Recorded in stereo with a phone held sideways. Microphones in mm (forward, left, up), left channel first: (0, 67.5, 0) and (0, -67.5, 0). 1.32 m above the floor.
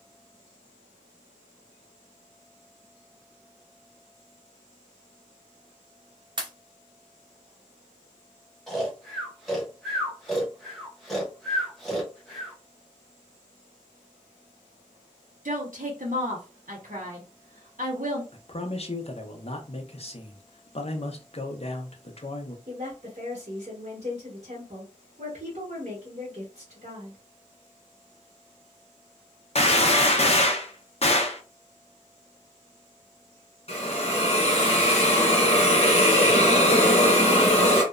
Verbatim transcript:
Don't take them off, I cried. I will... I promise you that I will not make a scene, but I must go down to the drawing room. He left the Pharisees and went into the temple, where people were making their gifts to God.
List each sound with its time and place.
6.4 s a pop: 35° right (ahead or behind), 0.7 m
8.7 s snoring: centre (ahead or behind), 1.0 m
15.4 s a woman speaking: 80° right, 1.2 m
18.3 s a man speaking: 50° left (ahead or behind), 0.6 m
22.7 s a woman speaking: 55° right (ahead or behind), 1.2 m
29.6 s a gunshot: 50° left (ahead or behind), 0.6 m
33.7 s a hiss: 45° left (ahead or behind), 1.5 m